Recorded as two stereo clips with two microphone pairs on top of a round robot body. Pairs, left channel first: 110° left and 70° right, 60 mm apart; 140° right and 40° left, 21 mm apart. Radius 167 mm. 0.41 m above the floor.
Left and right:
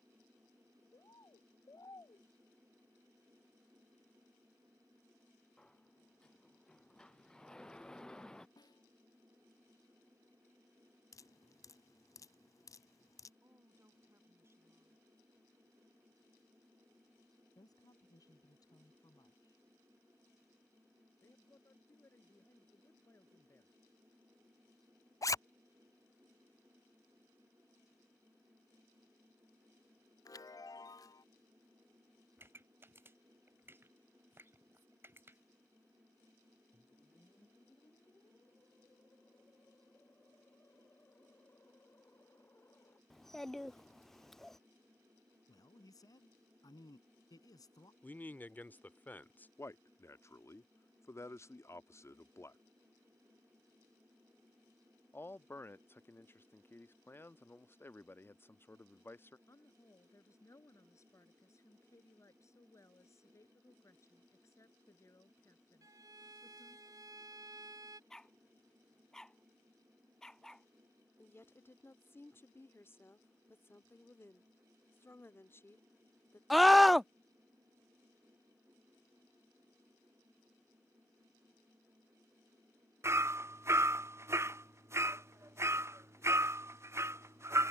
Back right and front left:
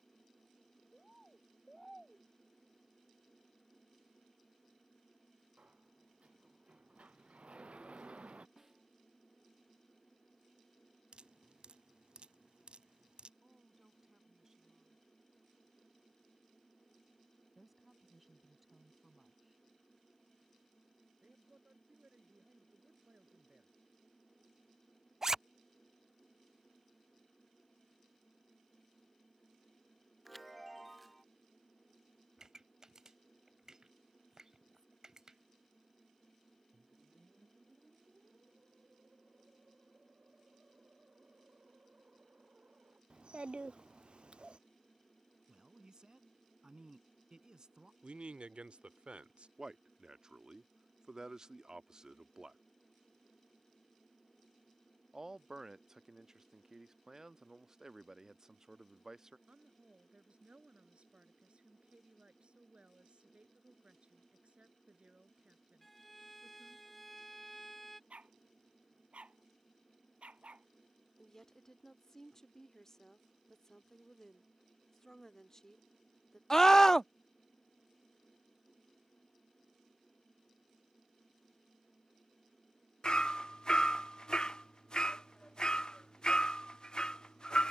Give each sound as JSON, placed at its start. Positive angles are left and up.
{"t": 0.9, "sound": "a bird", "azimuth_deg": 135}
{"t": 5.6, "sound": "a sliding door", "azimuth_deg": 35}
{"t": 8.6, "sound": "a snare drum", "azimuth_deg": 110}
{"t": 11.1, "sound": "dripping", "azimuth_deg": 80}
{"t": 13.4, "sound": "a woman speaking", "azimuth_deg": -25}
{"t": 17.6, "sound": "a woman speaking", "azimuth_deg": 125}
{"t": 21.2, "sound": "a man speaking", "azimuth_deg": 65}
{"t": 25.2, "sound": "a zipper", "azimuth_deg": 105}
{"t": 30.2, "sound": "a chime", "azimuth_deg": 135}
{"t": 32.4, "sound": "a pop", "azimuth_deg": -20}
{"t": 36.7, "sound": "a whoosh", "azimuth_deg": 60}
{"t": 43.1, "sound": "a child speaking", "azimuth_deg": 20}
{"t": 45.5, "sound": "a man speaking", "azimuth_deg": 95}
{"t": 48.0, "sound": "a man speaking", "azimuth_deg": 50}
{"t": 49.6, "sound": "a man speaking", "azimuth_deg": 85}
{"t": 55.1, "sound": "a man speaking", "azimuth_deg": 80}
{"t": 59.5, "sound": "a woman speaking", "azimuth_deg": 70}
{"t": 65.8, "sound": "a violin", "azimuth_deg": -60}
{"t": 68.1, "sound": "a dog barking", "azimuth_deg": 30}
{"t": 71.2, "sound": "a woman speaking", "azimuth_deg": 165}
{"t": 76.5, "sound": "a scream", "azimuth_deg": -135}
{"t": 83.0, "sound": "hammering", "azimuth_deg": -95}